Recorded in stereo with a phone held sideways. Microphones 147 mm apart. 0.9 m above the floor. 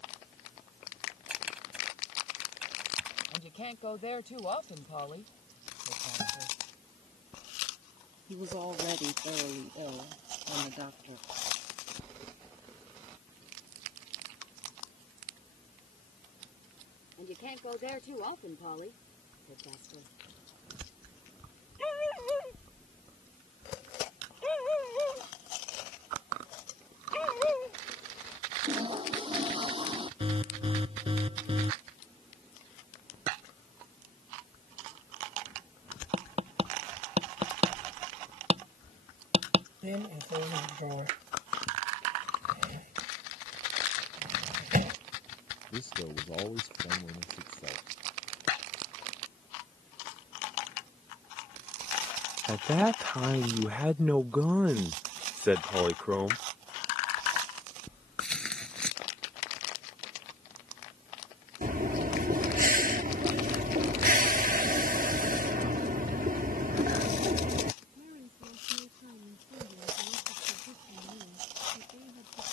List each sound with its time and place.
1.3 s typing on a keyboard: 5° right (ahead or behind)
3.3 s a woman speaking: 45° left (ahead or behind)
6.2 s a guitar: 20° right (ahead or behind)
8.3 s a woman speaking: 55° right (ahead or behind)
17.2 s a woman speaking: 70° left (ahead or behind)
21.8 s a dog barking: 5° left (ahead or behind)
28.6 s a toilet flushing: 35° right (ahead or behind)
30.2 s an alarm: 40° right (ahead or behind)
36.1 s tapping: 45° right (ahead or behind)
39.8 s a drawer: 80° right
45.7 s a man speaking: 35° left (ahead or behind)
52.5 s a man speaking: 10° right (ahead or behind)
58.2 s tearing paper: 5° left (ahead or behind)
61.6 s breathing: 70° right (ahead or behind)
67.8 s a woman speaking: 75° right (ahead or behind)